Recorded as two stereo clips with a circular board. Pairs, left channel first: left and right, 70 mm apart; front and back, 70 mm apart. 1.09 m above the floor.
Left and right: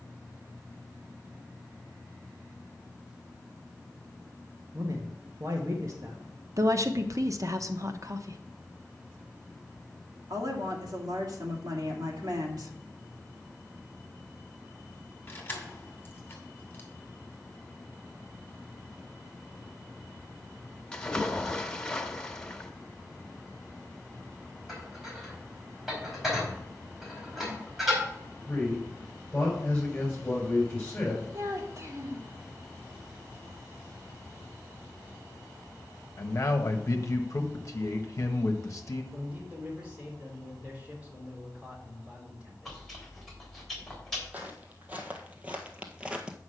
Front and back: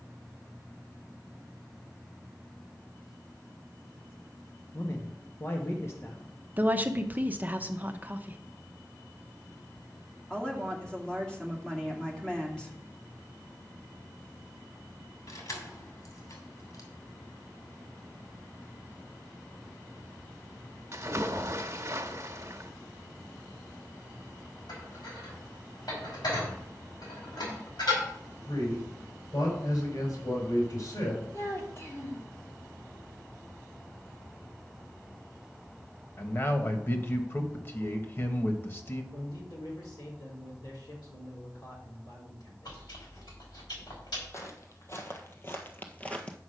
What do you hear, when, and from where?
4.7 s a man speaking: 50° right, 1.3 m
6.6 s a woman speaking: 115° right, 0.9 m
10.3 s a woman speaking: 75° right, 2 m
15.3 s keys jangling: 30° left, 2.5 m
20.9 s a splash: 165° left, 1.0 m
24.7 s dishes clattering: straight ahead, 4.5 m
28.5 s a man speaking: 15° left, 4 m
31.3 s a child speaking: 50° right, 2 m
36.2 s a man speaking: 55° left, 1.3 m
39.1 s a man speaking: 20° right, 4.5 m
42.6 s chewing: 5° left, 3.5 m
44.3 s footsteps: 30° right, 1.7 m; by 46.4 s 40° right, 1.1 m